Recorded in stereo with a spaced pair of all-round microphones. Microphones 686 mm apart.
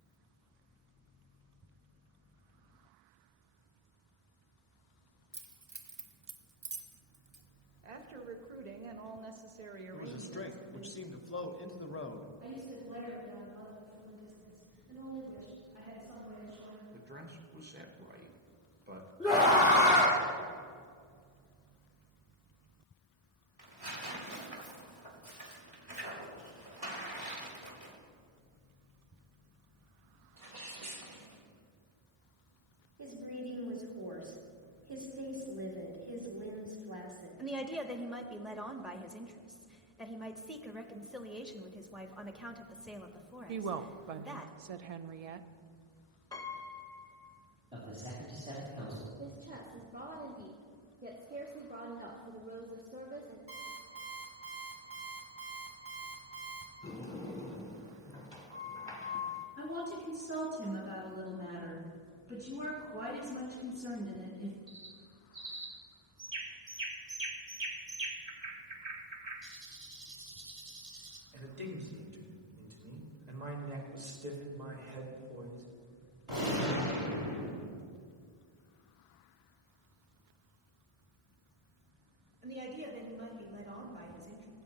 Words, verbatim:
After recruiting and all necessary arrangements, there was a string which seemed to float into the road. I used to glare down on it from a distance, and only wished I had some way of showing. The dress was set right, but... His breathing was hoarse, his face livid, his limbs flaccid. And the idea that he might be led on by his interests, that he might seek a reconciliation with his wife on account of the sale of the forest. He won't, but that, said Henriette. Of the second to seventh council. His chest is broad and deep, yet scarcely broad enough for the rows of service and... I want to consult him about a little matter, but you are quite as much concerned in it if... And a dignity into me, and my neck was stiff and my head poised. And the idea that he might be led on by his interest,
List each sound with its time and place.
5.3 s keys jangling: 65° right (ahead or behind), 1.1 m; by 7.5 s 40° right (ahead or behind), 0.9 m
7.8 s a woman speaking: 75° right (ahead or behind), 0.8 m
9.9 s a man speaking: 20° left (ahead or behind), 0.8 m
12.4 s a woman speaking: 35° right (ahead or behind), 3 m
16.9 s a man speaking: 15° right (ahead or behind), 1.0 m
19.2 s a scream: centre (ahead or behind), 2 m
23.6 s tearing paper: 35° right (ahead or behind), 1.7 m
30.4 s a sneeze: 65° right (ahead or behind), 1.5 m
33.0 s a woman speaking: 30° right (ahead or behind), 2 m
37.4 s a woman speaking: centre (ahead or behind), 0.6 m
43.5 s a woman speaking: 60° right (ahead or behind), 0.6 m
46.3 s a piano: 5° left (ahead or behind), 0.9 m
47.7 s a man speaking: 10° right (ahead or behind), 2.5 m
49.2 s a woman speaking: 15° right (ahead or behind), 0.8 m
53.5 s an alarm clock: 40° right (ahead or behind), 3.5 m
56.8 s a sliding door: 5° left (ahead or behind), 1.5 m
59.6 s a woman speaking: 15° right (ahead or behind), 2.5 m
64.7 s a bird: 40° right (ahead or behind), 1.0 m
71.3 s a man speaking: 70° right (ahead or behind), 1.6 m
76.3 s a gunshot: 45° right (ahead or behind), 4 m
82.4 s a woman speaking: 15° right (ahead or behind), 2 m